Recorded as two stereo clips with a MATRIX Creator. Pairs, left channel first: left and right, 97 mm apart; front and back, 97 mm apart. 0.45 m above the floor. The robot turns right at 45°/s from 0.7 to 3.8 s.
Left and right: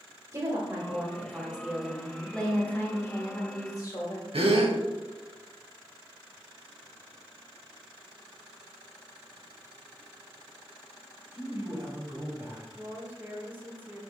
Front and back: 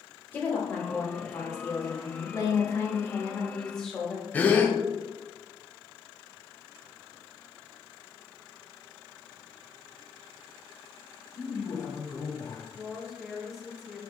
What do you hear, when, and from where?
0.3 s a woman speaking: 60° right, 1.2 m; by 4.2 s 80° left, 1.2 m
4.3 s a gasp: 75° right, 0.7 m
11.3 s a man speaking: 45° right, 1.7 m
12.7 s a woman speaking: 90° right, 0.8 m